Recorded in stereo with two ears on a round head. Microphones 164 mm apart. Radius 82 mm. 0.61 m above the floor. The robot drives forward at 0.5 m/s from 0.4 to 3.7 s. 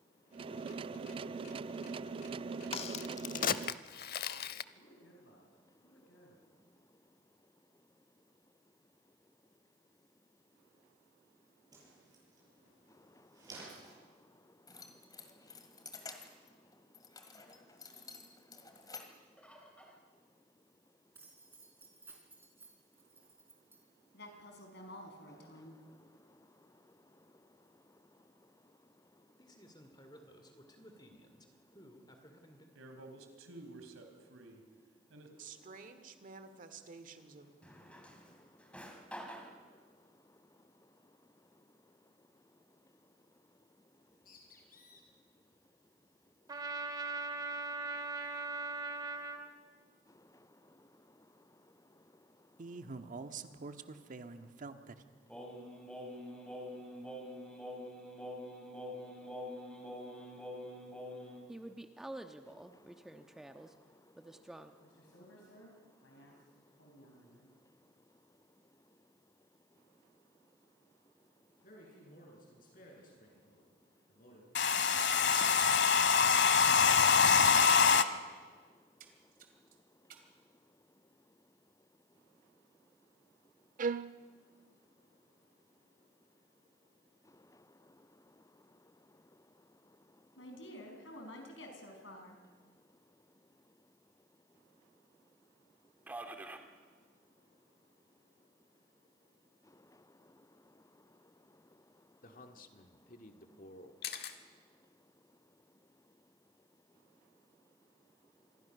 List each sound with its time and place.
2.7 s a crack: 30° left (ahead or behind), 0.9 m; by 4.6 s 55° left (ahead or behind), 0.6 m
4.7 s a man speaking: 80° left, 5 m
11.7 s a whoosh: 20° right (ahead or behind), 8 m
14.7 s keys jangling: 20° left (ahead or behind), 1.9 m
19.4 s a bird: 5° left (ahead or behind), 4 m
21.1 s keys jangling: 15° right (ahead or behind), 4.5 m
24.1 s a woman speaking: 65° left (ahead or behind), 5 m
29.4 s a man speaking: 25° left (ahead or behind), 2 m
32.8 s a man speaking: 75° right (ahead or behind), 3.5 m
35.4 s a woman speaking: 45° right (ahead or behind), 1.9 m
37.6 s a drawer: 5° left (ahead or behind), 3 m
44.0 s a bird: 50° left (ahead or behind), 4.5 m
46.5 s a trumpet: 20° right (ahead or behind), 1.7 m
52.6 s a man speaking: 45° right (ahead or behind), 1.2 m
55.3 s singing: 5° left (ahead or behind), 5 m
61.5 s a woman speaking: centre (ahead or behind), 1.0 m
64.8 s a man speaking: 80° left, 4.5 m
71.6 s a man speaking: 45° left (ahead or behind), 8.5 m
74.5 s a hair dryer: 65° left (ahead or behind), 1.0 m
79.0 s a splash: 50° right (ahead or behind), 2.5 m
83.8 s a violin: 45° right (ahead or behind), 0.7 m
90.4 s a woman speaking: 75° left (ahead or behind), 4.5 m
96.1 s a man speaking: 10° right (ahead or behind), 1.9 m
102.2 s a man speaking: 50° left (ahead or behind), 1.6 m
104.0 s a camera shutter: 60° left (ahead or behind), 1.5 m